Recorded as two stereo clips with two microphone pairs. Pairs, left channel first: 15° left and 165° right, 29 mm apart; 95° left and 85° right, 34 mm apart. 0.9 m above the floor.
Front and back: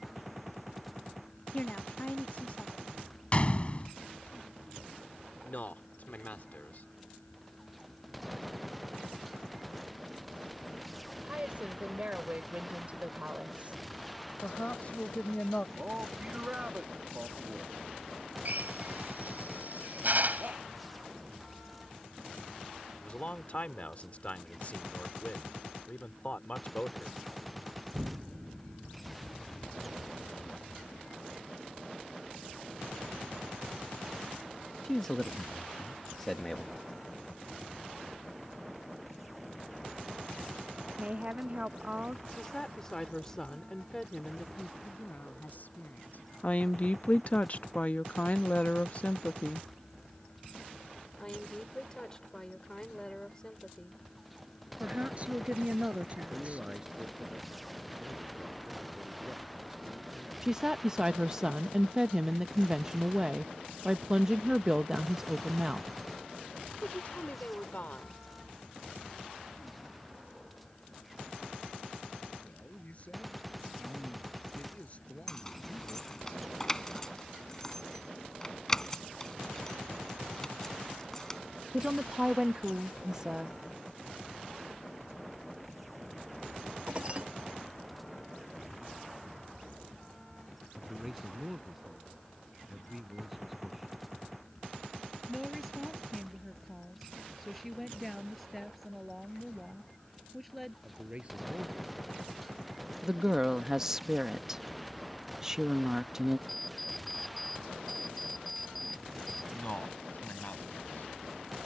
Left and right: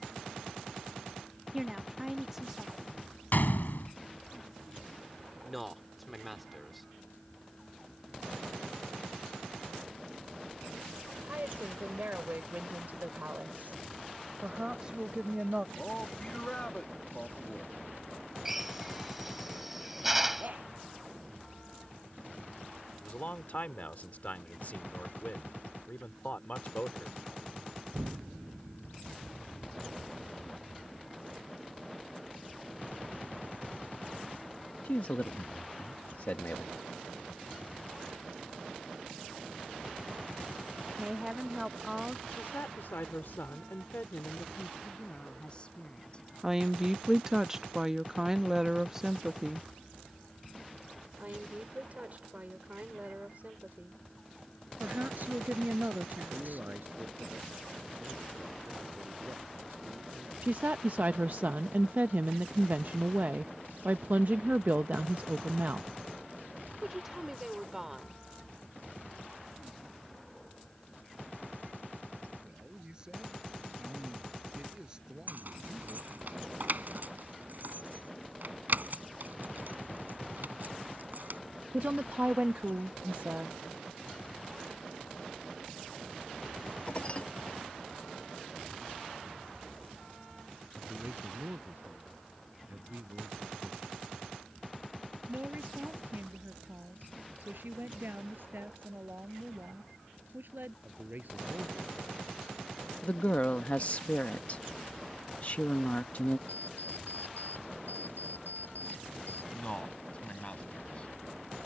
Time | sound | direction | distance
1.5 | a woman speaking | 10° right | ?
3.3 | a gunshot | 65° left | ?
5.4 | a man speaking | straight ahead | ?
11.2 | a woman speaking | 120° right | ?
14.4 | a woman speaking | 25° right | ?
15.8 | a man speaking | 150° left | ?
18.4 | a drill | 170° right | ?
20.4 | a shout | 130° right | ?
23.0 | a man speaking | 55° left | ?
27.9 | an explosion | 105° right | ?
34.9 | a man speaking | 90° left | ?
41.0 | a woman speaking | 155° right | ?
42.3 | a woman speaking | 85° left | ?
44.8 | a woman speaking | 35° left | ?
46.4 | a woman speaking | 15° right | ?
51.2 | a woman speaking | 45° right | ?
54.8 | a woman speaking | 120° right | ?
56.3 | a man speaking | 100° right | ?
60.4 | a woman speaking | 100° right | ?
66.7 | a woman speaking | 10° right | ?
72.4 | a man speaking | 20° right | ?
75.3 | keys jangling | 55° right | ?
81.7 | a woman speaking | 100° right | ?
86.9 | dishes clattering | 145° left | ?
90.8 | a man speaking | 80° right | ?
95.3 | a woman speaking | 70° right | ?
100.8 | a man speaking | 115° right | ?
103.0 | a woman speaking | 130° left | ?
106.5 | an alarm clock | 100° left | ?
109.5 | a man speaking | 35° left | ?